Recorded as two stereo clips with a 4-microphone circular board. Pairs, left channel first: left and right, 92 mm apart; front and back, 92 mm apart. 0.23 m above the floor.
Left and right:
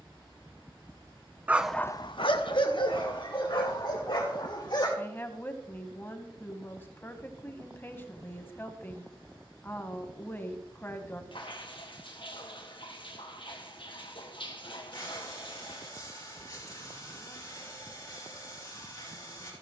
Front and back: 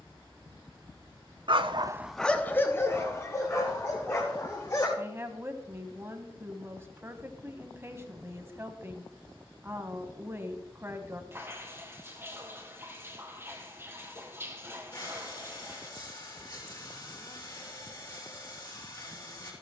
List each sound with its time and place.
1.5 s a dog barking: 160° right, 0.7 m; by 4.9 s 55° left, 4.5 m
5.0 s a woman speaking: 140° left, 1.2 m
11.3 s dripping: 115° left, 1.6 m
14.9 s breathing: 40° left, 5.5 m